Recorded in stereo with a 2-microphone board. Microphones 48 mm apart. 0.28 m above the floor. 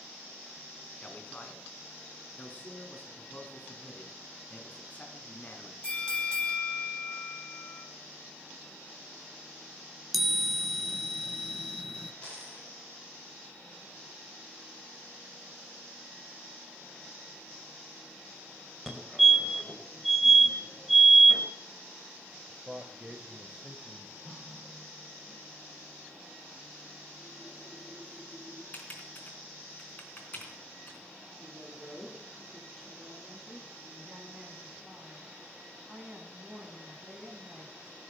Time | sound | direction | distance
1.0 | a man speaking | 30° left (ahead or behind) | 3 m
5.8 | a bell | 20° left (ahead or behind) | 4.5 m
10.1 | a chime | centre (ahead or behind) | 1.6 m
12.2 | a dropped coin | 25° left (ahead or behind) | 8 m
18.9 | a fire alarm | centre (ahead or behind) | 1.8 m
22.5 | a man speaking | 20° right (ahead or behind) | 1.1 m
24.2 | a running tap | 25° left (ahead or behind) | 4 m
28.7 | typing on a keyboard | 35° left (ahead or behind) | 3.5 m
31.4 | a woman speaking | 5° left (ahead or behind) | 6 m
34.0 | a woman speaking | 15° right (ahead or behind) | 2 m